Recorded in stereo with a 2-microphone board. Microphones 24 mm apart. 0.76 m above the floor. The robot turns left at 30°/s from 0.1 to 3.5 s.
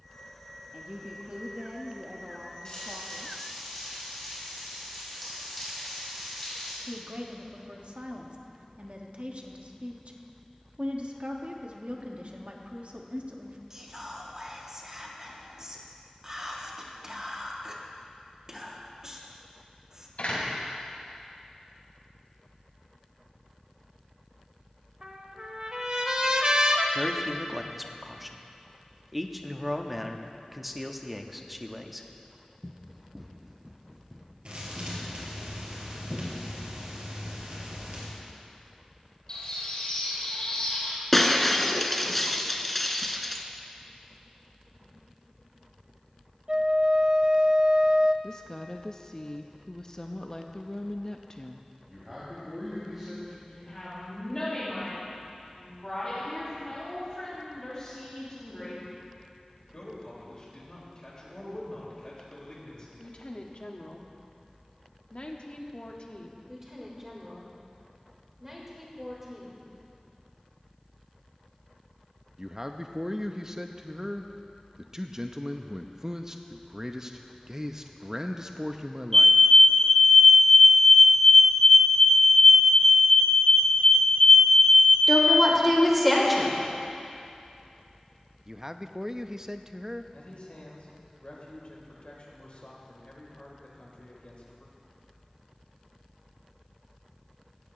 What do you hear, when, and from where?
0.7 s a woman speaking: 60° right, 1.0 m; by 3.4 s 140° right, 1.0 m
2.6 s frying: 30° left (ahead or behind), 5.5 m; by 6.8 s 5° left (ahead or behind), 5.5 m
6.9 s a woman speaking: 60° right (ahead or behind), 1.4 m
13.7 s whispering: 20° right (ahead or behind), 1.8 m
20.2 s a door slam: 85° left, 3.5 m
25.0 s a trumpet: 40° right (ahead or behind), 1.3 m
26.9 s a man speaking: 5° right (ahead or behind), 0.9 m
32.6 s running footsteps: 10° left (ahead or behind), 1.5 m; by 34.3 s 20° right (ahead or behind), 3 m
34.5 s a thud: 55° right (ahead or behind), 4 m
39.3 s a bird: 35° left (ahead or behind), 3.5 m
41.1 s breaking glass: 10° left (ahead or behind), 1.0 m
46.5 s a flute: 35° right (ahead or behind), 0.5 m
48.2 s a woman speaking: 30° left (ahead or behind), 0.5 m
51.9 s a man speaking: 10° right (ahead or behind), 3.5 m
53.5 s a woman speaking: 20° left (ahead or behind), 5 m
59.7 s a man speaking: 30° left (ahead or behind), 4 m
63.0 s a woman speaking: 50° left (ahead or behind), 1.3 m
66.5 s a woman speaking: 15° right (ahead or behind), 3 m
72.4 s a man speaking: 20° right (ahead or behind), 0.6 m
79.1 s a fire alarm: 20° left (ahead or behind), 1.4 m
85.1 s a woman speaking: centre (ahead or behind), 2.5 m
88.5 s a man speaking: 20° right (ahead or behind), 0.5 m
90.1 s a man speaking: 55° left (ahead or behind), 3 m